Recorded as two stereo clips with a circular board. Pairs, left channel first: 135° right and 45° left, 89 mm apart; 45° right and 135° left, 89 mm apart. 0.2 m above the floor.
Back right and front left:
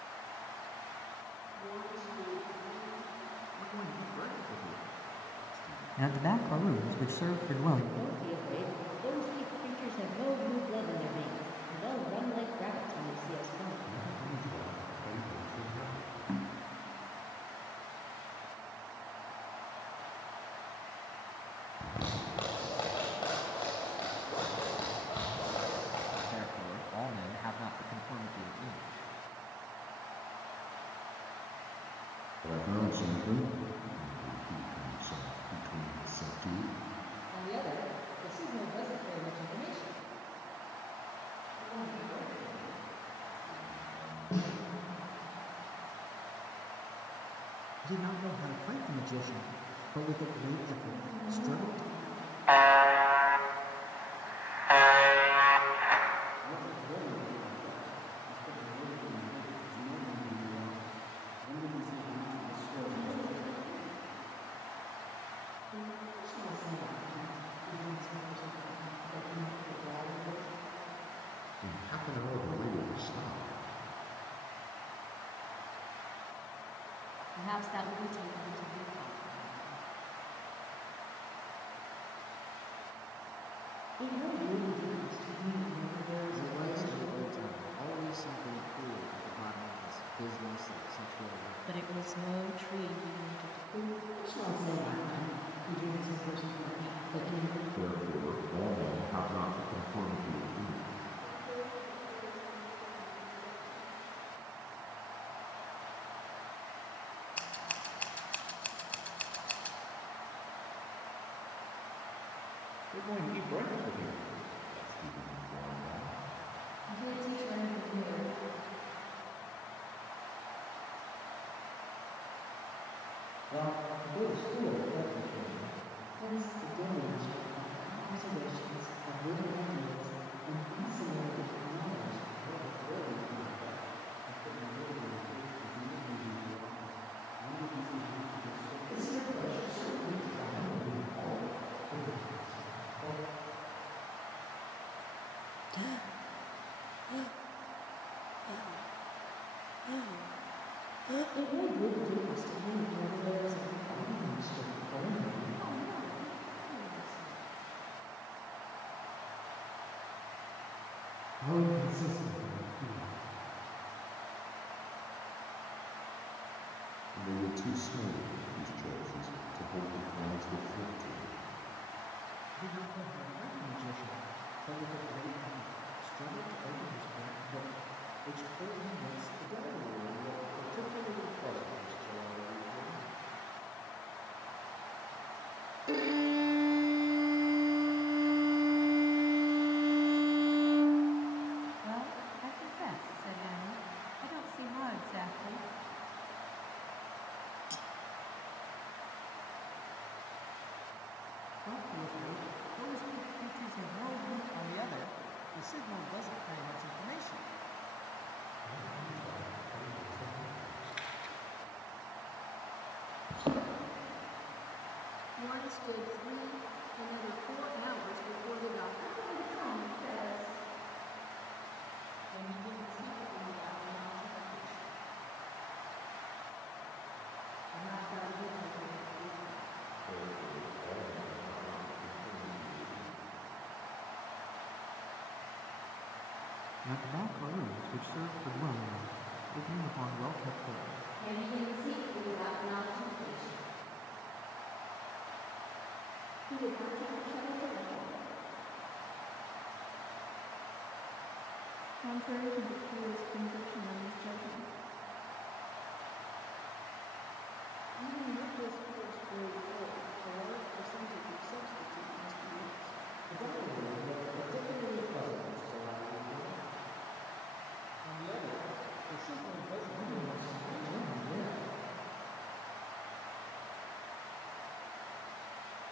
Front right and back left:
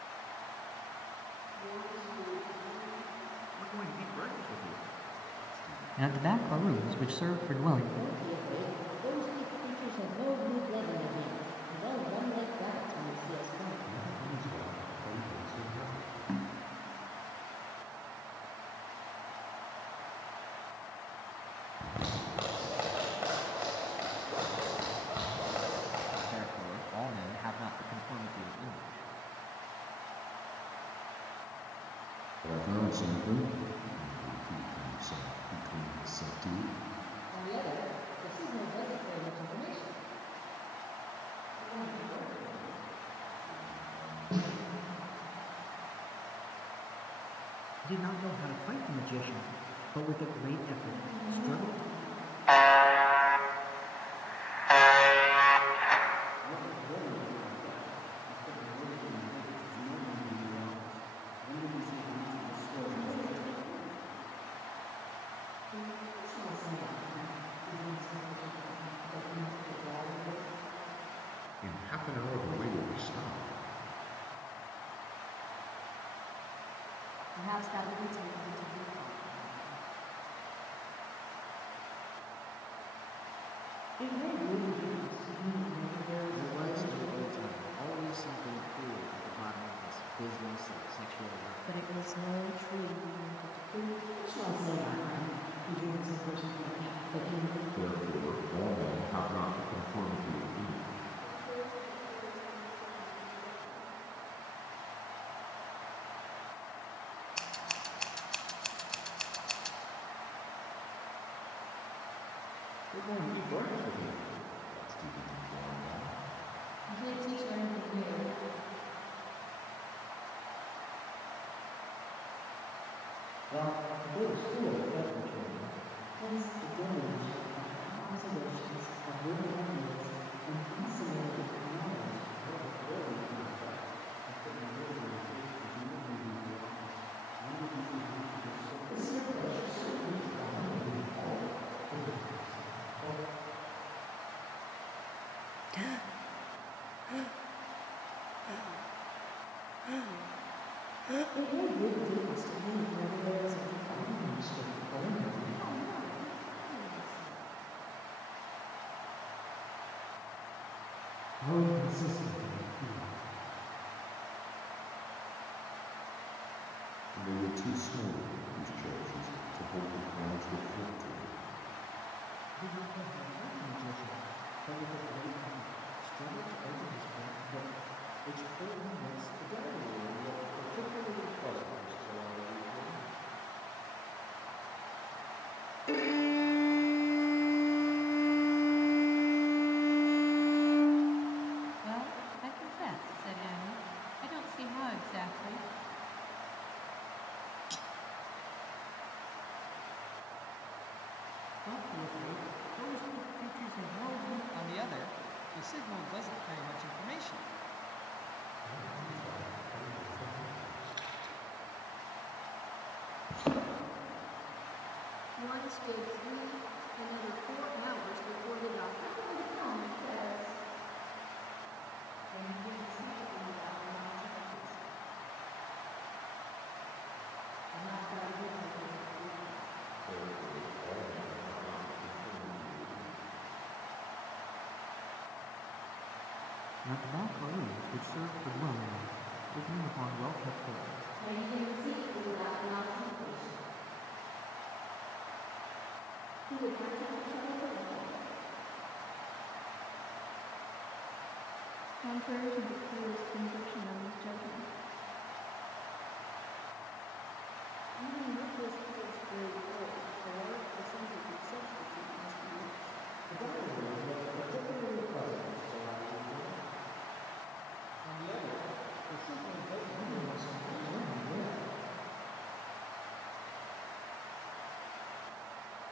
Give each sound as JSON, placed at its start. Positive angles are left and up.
{"t": 1.6, "sound": "a woman speaking", "azimuth_deg": 135, "distance_m": 8.0}
{"t": 3.6, "sound": "a man speaking", "azimuth_deg": -125, "distance_m": 2.0}
{"t": 6.0, "sound": "a man speaking", "azimuth_deg": -160, "distance_m": 1.3}
{"t": 8.0, "sound": "a woman speaking", "azimuth_deg": 150, "distance_m": 4.5}
{"t": 13.9, "sound": "a man speaking", "azimuth_deg": 165, "distance_m": 4.0}
{"t": 16.3, "sound": "knocking", "azimuth_deg": 70, "distance_m": 0.8}
{"t": 21.8, "sound": "a zipper", "azimuth_deg": -165, "distance_m": 10.0}
{"t": 26.3, "sound": "a man speaking", "azimuth_deg": 180, "distance_m": 1.1}
{"t": 32.4, "sound": "a man speaking", "azimuth_deg": 100, "distance_m": 2.5}
{"t": 37.3, "sound": "a woman speaking", "azimuth_deg": -45, "distance_m": 3.5}
{"t": 41.6, "sound": "a man speaking", "azimuth_deg": 110, "distance_m": 8.0}
{"t": 44.3, "sound": "a snare drum", "azimuth_deg": 170, "distance_m": 7.0}
{"t": 47.8, "sound": "a man speaking", "azimuth_deg": 20, "distance_m": 1.8}
{"t": 50.8, "sound": "a woman speaking", "azimuth_deg": 165, "distance_m": 7.5}
{"t": 52.5, "sound": "a buzzer", "azimuth_deg": 25, "distance_m": 1.5}
{"t": 56.4, "sound": "a man speaking", "azimuth_deg": 5, "distance_m": 7.0}
{"t": 62.8, "sound": "a woman speaking", "azimuth_deg": 40, "distance_m": 5.5}
{"t": 65.7, "sound": "a woman speaking", "azimuth_deg": 75, "distance_m": 8.0}
{"t": 71.6, "sound": "a man speaking", "azimuth_deg": -125, "distance_m": 3.0}
{"t": 77.4, "sound": "a woman speaking", "azimuth_deg": 145, "distance_m": 1.8}
{"t": 84.0, "sound": "a woman speaking", "azimuth_deg": 25, "distance_m": 5.0}
{"t": 86.3, "sound": "a man speaking", "azimuth_deg": -125, "distance_m": 1.6}
{"t": 91.7, "sound": "a woman speaking", "azimuth_deg": -40, "distance_m": 1.1}
{"t": 93.7, "sound": "a woman speaking", "azimuth_deg": -150, "distance_m": 8.0}
{"t": 97.8, "sound": "a man speaking", "azimuth_deg": 5, "distance_m": 2.0}
{"t": 101.2, "sound": "a woman speaking", "azimuth_deg": -5, "distance_m": 5.5}
{"t": 107.4, "sound": "scissors", "azimuth_deg": -115, "distance_m": 1.4}
{"t": 112.9, "sound": "a man speaking", "azimuth_deg": -20, "distance_m": 3.5}
{"t": 116.9, "sound": "a woman speaking", "azimuth_deg": -80, "distance_m": 7.5}
{"t": 123.5, "sound": "a man speaking", "azimuth_deg": -115, "distance_m": 5.5}
{"t": 126.2, "sound": "a man speaking", "azimuth_deg": 25, "distance_m": 10.0}
{"t": 132.4, "sound": "a man speaking", "azimuth_deg": 15, "distance_m": 6.0}
{"t": 138.9, "sound": "a man speaking", "azimuth_deg": 120, "distance_m": 8.0}
{"t": 145.7, "sound": "a gasp", "azimuth_deg": -145, "distance_m": 1.4}
{"t": 151.3, "sound": "a woman speaking", "azimuth_deg": -100, "distance_m": 5.0}
{"t": 153.9, "sound": "a man speaking", "azimuth_deg": -85, "distance_m": 7.5}
{"t": 155.5, "sound": "a woman speaking", "azimuth_deg": 5, "distance_m": 2.0}
{"t": 161.4, "sound": "a man speaking", "azimuth_deg": -10, "distance_m": 2.5}
{"t": 167.1, "sound": "a man speaking", "azimuth_deg": -95, "distance_m": 4.0}
{"t": 172.6, "sound": "a man speaking", "azimuth_deg": -35, "distance_m": 3.0}
{"t": 179.4, "sound": "a man speaking", "azimuth_deg": 60, "distance_m": 4.5}
{"t": 185.9, "sound": "a violin", "azimuth_deg": 5, "distance_m": 0.5}
{"t": 191.8, "sound": "a woman speaking", "azimuth_deg": 35, "distance_m": 1.1}
{"t": 197.7, "sound": "cutlery clinking", "azimuth_deg": 45, "distance_m": 0.8}
{"t": 201.7, "sound": "a woman speaking", "azimuth_deg": 5, "distance_m": 2.0}
{"t": 204.5, "sound": "a woman speaking", "azimuth_deg": -135, "distance_m": 1.2}
{"t": 208.7, "sound": "a man speaking", "azimuth_deg": -105, "distance_m": 8.5}
{"t": 210.8, "sound": "a splash", "azimuth_deg": 120, "distance_m": 2.5}
{"t": 213.3, "sound": "a thud", "azimuth_deg": 35, "distance_m": 2.0}
{"t": 215.4, "sound": "a woman speaking", "azimuth_deg": -90, "distance_m": 2.5}
{"t": 219.0, "sound": "a woman speaking", "azimuth_deg": 120, "distance_m": 4.0}
{"t": 222.3, "sound": "a woman speaking", "azimuth_deg": 80, "distance_m": 4.5}
{"t": 227.7, "sound": "a woman speaking", "azimuth_deg": 160, "distance_m": 4.0}
{"t": 230.1, "sound": "a man speaking", "azimuth_deg": -135, "distance_m": 7.0}
{"t": 236.8, "sound": "a man speaking", "azimuth_deg": 95, "distance_m": 1.3}
{"t": 241.2, "sound": "a woman speaking", "azimuth_deg": 165, "distance_m": 9.5}
{"t": 246.5, "sound": "a woman speaking", "azimuth_deg": -60, "distance_m": 5.0}
{"t": 252.0, "sound": "a woman speaking", "azimuth_deg": 15, "distance_m": 1.1}
{"t": 257.9, "sound": "a woman speaking", "azimuth_deg": -100, "distance_m": 3.5}
{"t": 263.3, "sound": "a man speaking", "azimuth_deg": 20, "distance_m": 5.0}
{"t": 268.0, "sound": "a woman speaking", "azimuth_deg": -50, "distance_m": 4.5}
{"t": 269.9, "sound": "a man speaking", "azimuth_deg": 160, "distance_m": 3.5}